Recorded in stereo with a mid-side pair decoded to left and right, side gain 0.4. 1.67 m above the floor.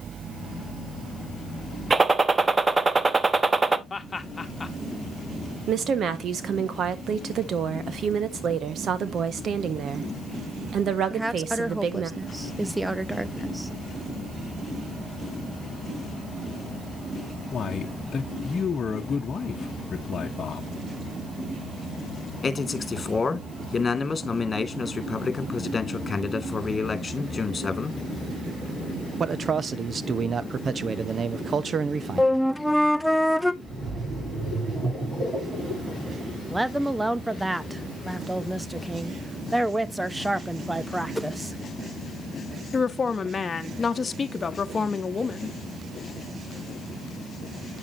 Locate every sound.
1.9 s a gunshot: 25° right, 0.9 m
3.9 s laughter: 30° left, 1.5 m
5.7 s a woman speaking: 65° right, 1.3 m
11.1 s a woman speaking: 10° right, 1.0 m
17.5 s a man speaking: 50° left, 1.0 m
22.4 s a man speaking: 35° left, 2 m
29.2 s a man speaking: 45° right, 0.9 m
32.2 s a flute: 5° left, 0.8 m
33.6 s a splash: 45° right, 8 m
36.5 s a woman speaking: 10° right, 0.6 m
41.1 s a whoosh: 5° right, 0.7 m
42.7 s a woman speaking: 40° left, 1.1 m